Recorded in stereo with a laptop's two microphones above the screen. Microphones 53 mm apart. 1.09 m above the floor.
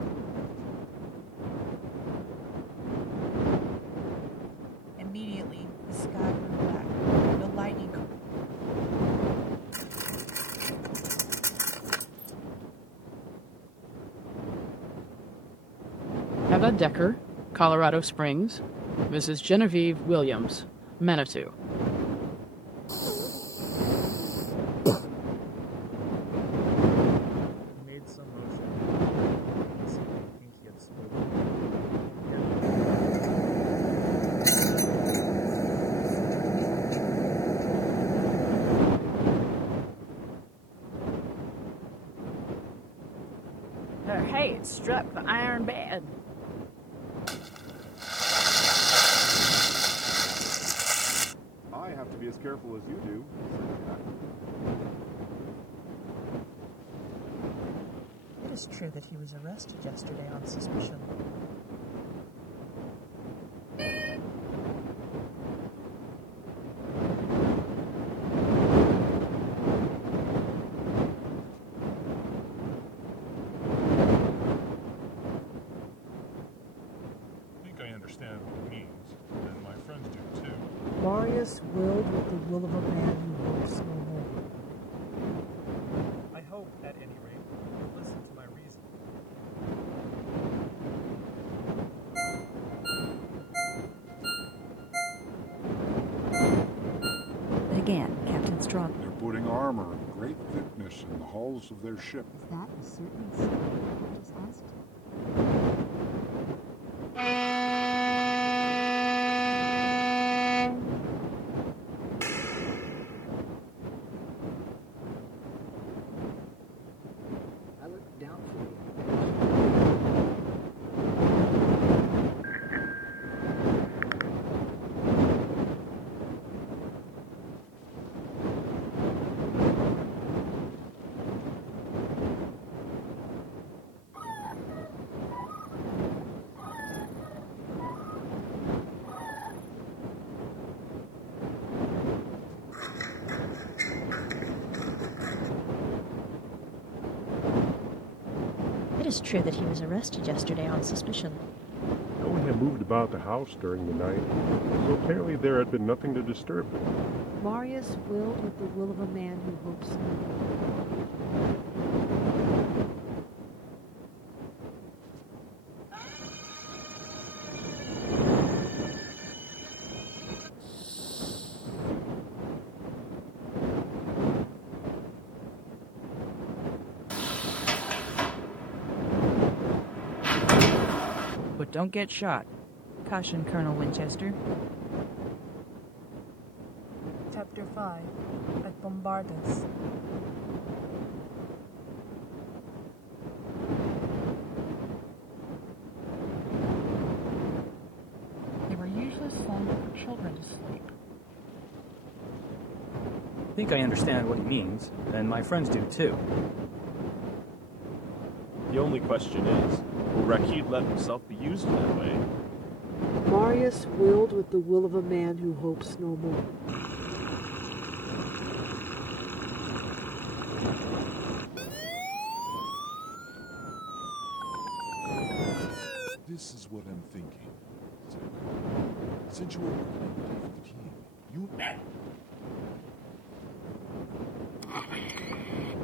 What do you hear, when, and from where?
5.0 s a woman speaking: centre (ahead or behind)
9.7 s cutlery clinking: 70° right (ahead or behind)
16.5 s a woman speaking: 15° right (ahead or behind)
22.9 s breathing: 75° left (ahead or behind)
27.8 s a man speaking: 80° right
32.6 s breaking glass: 80° left
44.1 s a woman speaking: 50° right (ahead or behind)
47.3 s crumpling: centre (ahead or behind)
51.7 s a man speaking: 85° right
58.4 s a woman speaking: 80° right
63.8 s a door slam: 25° right (ahead or behind)
77.6 s a man speaking: 10° left (ahead or behind)
81.0 s a woman speaking: 90° left
86.3 s a man speaking: 55° right (ahead or behind)
92.2 s a ringtone: centre (ahead or behind)
97.7 s a woman speaking: 35° right (ahead or behind)
99.0 s a man speaking: centre (ahead or behind)
102.3 s a woman speaking: 80° left
107.2 s a violin: 15° left (ahead or behind)
112.2 s an explosion: 60° left (ahead or behind)
117.8 s a man speaking: 35° right (ahead or behind)
122.4 s a bicycle bell: 85° right
134.1 s a squeak: 30° left (ahead or behind)
142.7 s scissors: 85° left
149.0 s a woman speaking: 20° left (ahead or behind)
152.2 s a man speaking: 25° right (ahead or behind)
157.4 s a woman speaking: 20° right (ahead or behind)
165.9 s a scream: 40° right (ahead or behind)
170.6 s a hiss: 20° left (ahead or behind)
177.1 s a sliding door: 25° left (ahead or behind)
181.6 s a woman speaking: 35° right (ahead or behind)
187.3 s a woman speaking: 65° right (ahead or behind)
198.7 s a woman speaking: 30° right (ahead or behind)
203.6 s a man speaking: 70° left (ahead or behind)
208.7 s a man speaking: 15° right (ahead or behind)
213.3 s a woman speaking: 5° right (ahead or behind)
216.7 s boiling: 45° left (ahead or behind)
221.6 s a siren: 25° left (ahead or behind); by 226.2 s 5° left (ahead or behind)
226.3 s a man speaking: 5° left (ahead or behind)
231.6 s a dog barking: 35° left (ahead or behind)
234.6 s a squeak: 30° left (ahead or behind)